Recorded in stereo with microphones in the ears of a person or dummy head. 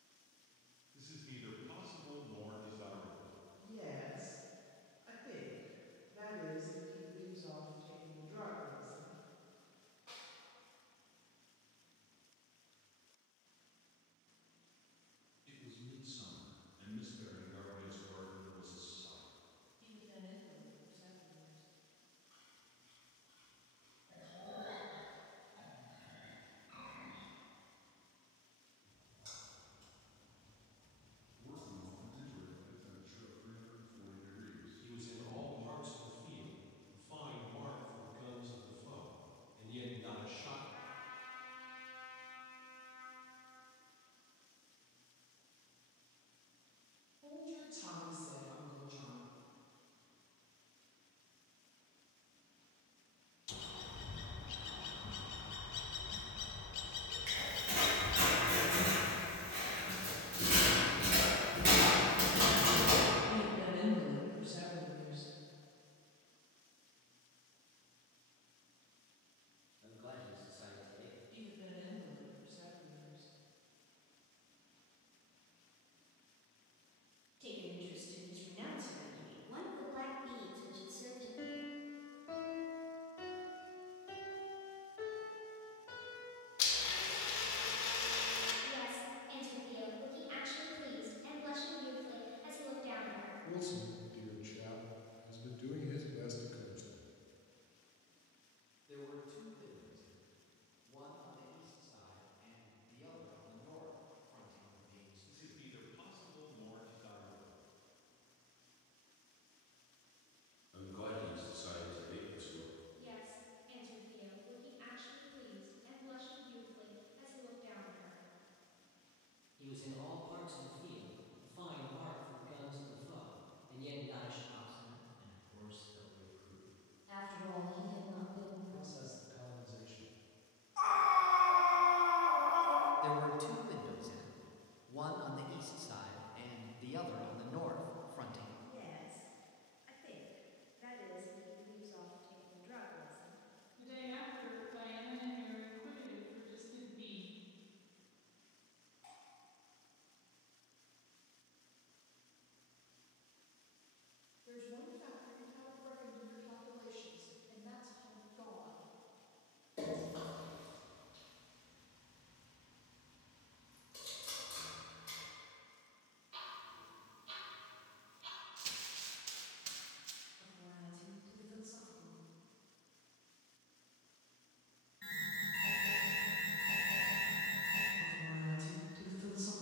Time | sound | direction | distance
0.9 | a man speaking | 15° right (ahead or behind) | 0.6 m
3.6 | a woman speaking | 15° right (ahead or behind) | 0.6 m
10.1 | a snare drum | 20° right (ahead or behind) | 1.1 m
15.5 | a man speaking | 35° right (ahead or behind) | 1.3 m
19.8 | a woman speaking | 35° right (ahead or behind) | 1.2 m
22.3 | chewing | 55° right (ahead or behind) | 1.7 m
28.8 | a splash | 40° right (ahead or behind) | 2.0 m
31.4 | a man speaking | 35° right (ahead or behind) | 0.7 m
34.8 | a man speaking | 45° right (ahead or behind) | 2.0 m
40.7 | a trumpet | 45° left (ahead or behind) | 0.5 m
47.2 | a woman speaking | 25° right (ahead or behind) | 0.9 m
53.5 | a bird | 65° left (ahead or behind) | 0.5 m
57.3 | a squeak | 45° right (ahead or behind) | 1.1 m
63.3 | a woman speaking | 60° right (ahead or behind) | 1.1 m
69.8 | a man speaking | 30° right (ahead or behind) | 1.3 m
71.3 | a woman speaking | 80° right | 1.6 m
77.4 | a woman speaking | 30° right (ahead or behind) | 1.3 m
79.5 | a woman speaking | 60° right (ahead or behind) | 1.0 m
81.4 | a piano | 15° left (ahead or behind) | 0.6 m
86.6 | a blender | 75° left (ahead or behind) | 0.7 m
88.6 | a woman speaking | 80° right | 1.3 m
93.5 | a man speaking | 55° left (ahead or behind) | 0.6 m
98.9 | a man speaking | 5° right (ahead or behind) | 1.4 m
105.3 | a man speaking | 25° left (ahead or behind) | 0.7 m
110.7 | a man speaking | 40° left (ahead or behind) | 0.7 m
113.0 | a woman speaking | 60° right (ahead or behind) | 1.3 m
119.6 | a man speaking | 20° right (ahead or behind) | 1.3 m
124.5 | a man speaking | 40° right (ahead or behind) | 1.0 m
127.1 | a woman speaking | 65° right (ahead or behind) | 2.0 m
128.7 | a man speaking | 45° right (ahead or behind) | 1.7 m
130.8 | a scream | 60° left (ahead or behind) | 0.6 m
133.0 | a man speaking | 70° left (ahead or behind) | 0.6 m
138.6 | a woman speaking | 45° left (ahead or behind) | 0.6 m
143.8 | a woman speaking | 70° right (ahead or behind) | 1.2 m
149.0 | dripping | 20° left (ahead or behind) | 1.4 m
154.5 | a woman speaking | 35° left (ahead or behind) | 0.8 m
159.8 | dripping | 15° left (ahead or behind) | 1.5 m
166.3 | ticking | 30° right (ahead or behind) | 0.5 m
168.6 | crumpling | 75° right (ahead or behind) | 0.5 m
170.4 | a woman speaking | 65° right (ahead or behind) | 1.8 m
175.0 | an alarm | 5° left (ahead or behind) | 1.1 m
178.0 | a woman speaking | 35° right (ahead or behind) | 0.8 m